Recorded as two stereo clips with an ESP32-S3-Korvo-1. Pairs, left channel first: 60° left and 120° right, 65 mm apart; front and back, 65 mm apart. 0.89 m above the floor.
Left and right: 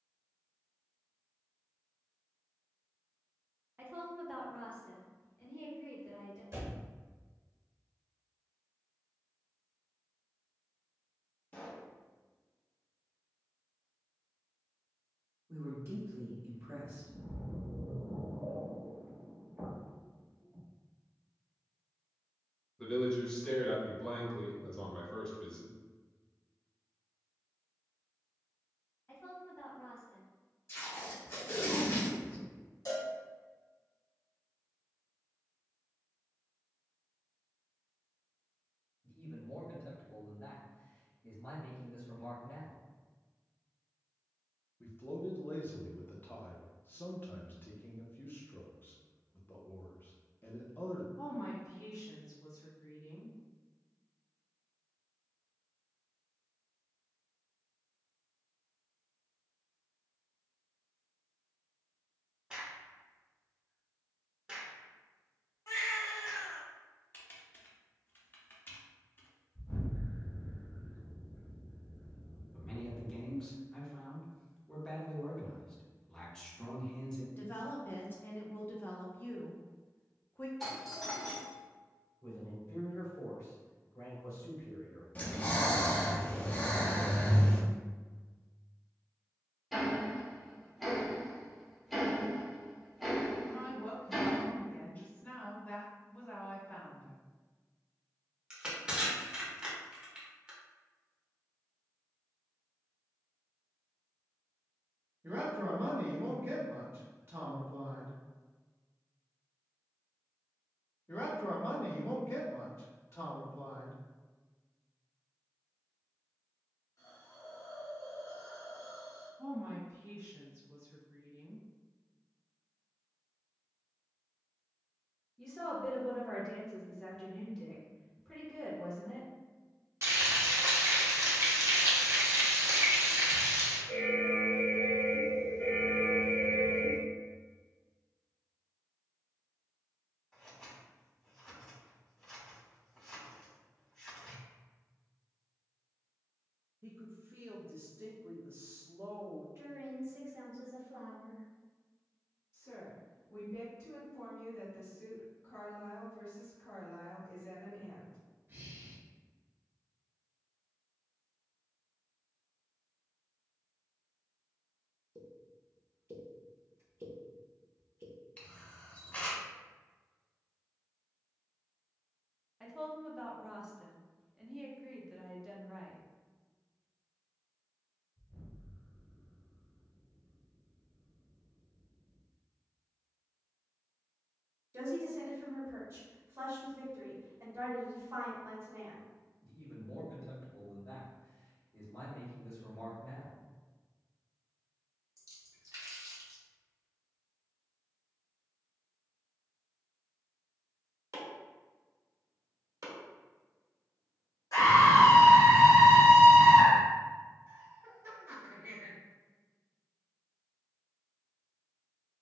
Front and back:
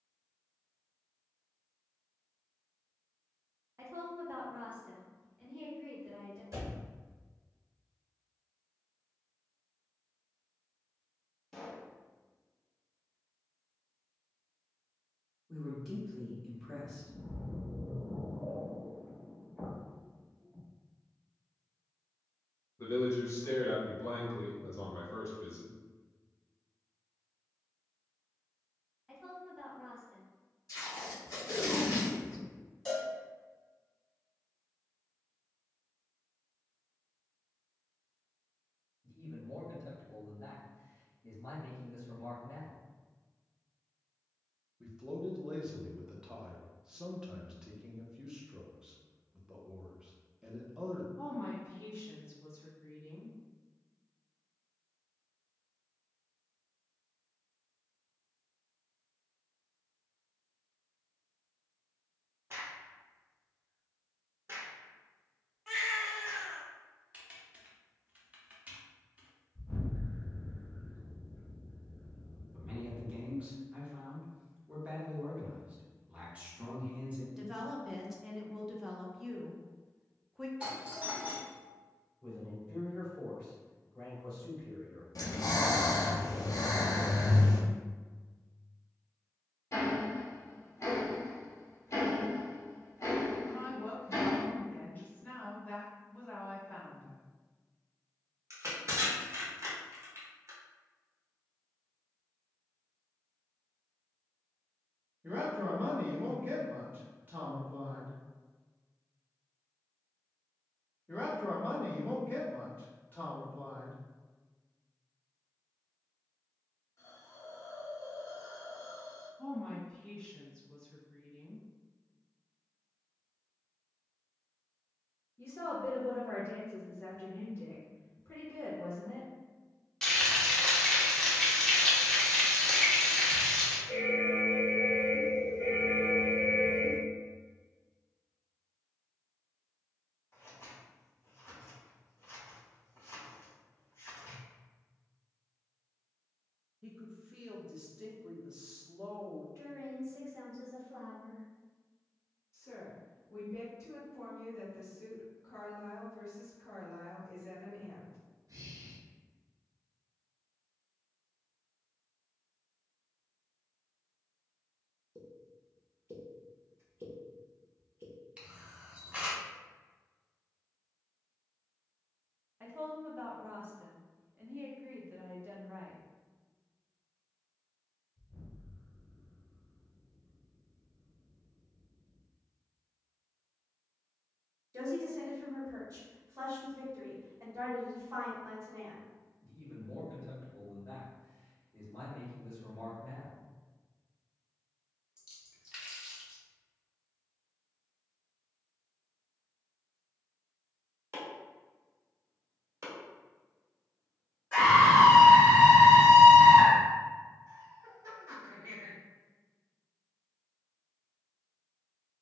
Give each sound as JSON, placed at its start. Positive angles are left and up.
{"t": 3.8, "sound": "a woman speaking", "azimuth_deg": -165, "distance_m": 0.7}
{"t": 6.5, "sound": "a door slam", "azimuth_deg": -155, "distance_m": 1.4}
{"t": 11.5, "sound": "a pop", "azimuth_deg": 75, "distance_m": 0.8}
{"t": 15.5, "sound": "a woman speaking", "azimuth_deg": -95, "distance_m": 1.6}
{"t": 17.1, "sound": "a splash", "azimuth_deg": -120, "distance_m": 1.1}
{"t": 22.8, "sound": "a man speaking", "azimuth_deg": -15, "distance_m": 0.9}
{"t": 29.1, "sound": "a woman speaking", "azimuth_deg": 100, "distance_m": 1.2}
{"t": 30.7, "sound": "tape being pulled", "azimuth_deg": 20, "distance_m": 1.5}
{"t": 32.9, "sound": "a cowbell", "azimuth_deg": 75, "distance_m": 1.7}
{"t": 39.0, "sound": "a man speaking", "azimuth_deg": 10, "distance_m": 1.3}
{"t": 44.8, "sound": "a man speaking", "azimuth_deg": 105, "distance_m": 0.6}
{"t": 51.2, "sound": "a woman speaking", "azimuth_deg": 45, "distance_m": 1.2}
{"t": 62.5, "sound": "a crack", "azimuth_deg": 175, "distance_m": 1.0}
{"t": 65.7, "sound": "a baby crying", "azimuth_deg": 90, "distance_m": 0.8}
{"t": 67.1, "sound": "typing on a keyboard", "azimuth_deg": 115, "distance_m": 0.6}
{"t": 69.5, "sound": "an explosion", "azimuth_deg": 35, "distance_m": 1.7}
{"t": 72.5, "sound": "a man speaking", "azimuth_deg": 130, "distance_m": 0.8}
{"t": 77.4, "sound": "a woman speaking", "azimuth_deg": 95, "distance_m": 0.6}
{"t": 80.6, "sound": "a doorbell", "azimuth_deg": 145, "distance_m": 1.0}
{"t": 82.2, "sound": "a man speaking", "azimuth_deg": 50, "distance_m": 1.9}
{"t": 85.2, "sound": "breathing", "azimuth_deg": 0, "distance_m": 0.5}
{"t": 89.7, "sound": "ticking", "azimuth_deg": -30, "distance_m": 0.8}
{"t": 93.4, "sound": "a woman speaking", "azimuth_deg": 20, "distance_m": 1.0}
{"t": 98.5, "sound": "crushing", "azimuth_deg": 170, "distance_m": 0.9}
{"t": 105.2, "sound": "a man speaking", "azimuth_deg": -140, "distance_m": 1.1}
{"t": 111.1, "sound": "a man speaking", "azimuth_deg": 45, "distance_m": 1.4}
{"t": 117.0, "sound": "a hiss", "azimuth_deg": 35, "distance_m": 1.1}
{"t": 119.4, "sound": "a woman speaking", "azimuth_deg": -80, "distance_m": 1.1}
{"t": 125.4, "sound": "a woman speaking", "azimuth_deg": -20, "distance_m": 0.9}
{"t": 130.0, "sound": "frying", "azimuth_deg": -85, "distance_m": 0.7}
{"t": 133.9, "sound": "an alarm", "azimuth_deg": 25, "distance_m": 1.8}
{"t": 140.3, "sound": "scissors", "azimuth_deg": -15, "distance_m": 1.3}
{"t": 146.8, "sound": "a woman speaking", "azimuth_deg": -110, "distance_m": 0.7}
{"t": 149.6, "sound": "a woman speaking", "azimuth_deg": -155, "distance_m": 1.6}
{"t": 152.5, "sound": "a woman speaking", "azimuth_deg": 35, "distance_m": 1.6}
{"t": 158.5, "sound": "breathing", "azimuth_deg": -170, "distance_m": 0.6}
{"t": 165.2, "sound": "a pop", "azimuth_deg": -150, "distance_m": 0.8}
{"t": 168.4, "sound": "a camera shutter", "azimuth_deg": 115, "distance_m": 0.7}
{"t": 172.6, "sound": "a woman speaking", "azimuth_deg": 165, "distance_m": 0.6}
{"t": 178.2, "sound": "an explosion", "azimuth_deg": 0, "distance_m": 1.1}
{"t": 184.7, "sound": "a woman speaking", "azimuth_deg": -160, "distance_m": 1.3}
{"t": 189.4, "sound": "a man speaking", "azimuth_deg": 45, "distance_m": 1.6}
{"t": 195.2, "sound": "a splash", "azimuth_deg": -105, "distance_m": 0.8}
{"t": 201.1, "sound": "chopping", "azimuth_deg": -140, "distance_m": 1.3}
{"t": 204.5, "sound": "a scream", "azimuth_deg": 55, "distance_m": 1.7}
{"t": 207.5, "sound": "laughter", "azimuth_deg": -155, "distance_m": 1.5}